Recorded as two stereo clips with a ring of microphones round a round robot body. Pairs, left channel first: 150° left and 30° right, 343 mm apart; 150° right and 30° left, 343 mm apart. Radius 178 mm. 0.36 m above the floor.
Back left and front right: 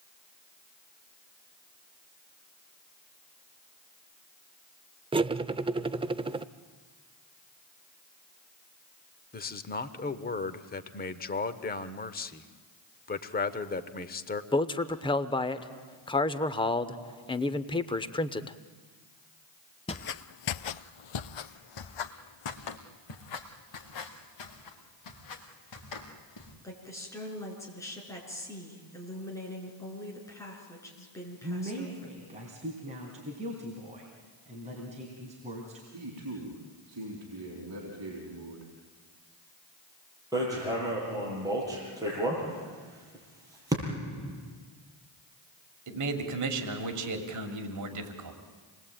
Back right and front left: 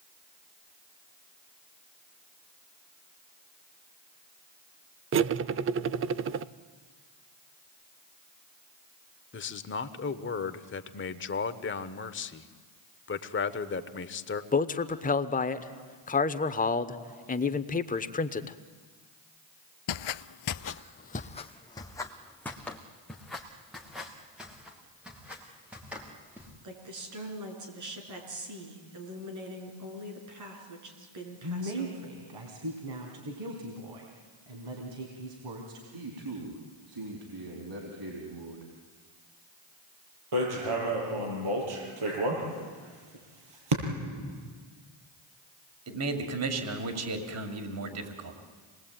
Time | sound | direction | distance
5.1 | cutlery clinking | 35° left | 0.5 m
9.3 | a man speaking | 170° right | 1.1 m
14.5 | a man speaking | 155° right | 0.9 m
19.9 | footsteps | 135° right | 0.6 m
26.6 | a woman speaking | 70° left | 6 m
31.4 | a woman speaking | 40° left | 3.5 m
35.9 | a man speaking | 10° left | 4 m
40.3 | hammering | 50° left | 8 m
45.9 | a man speaking | 5° right | 2.5 m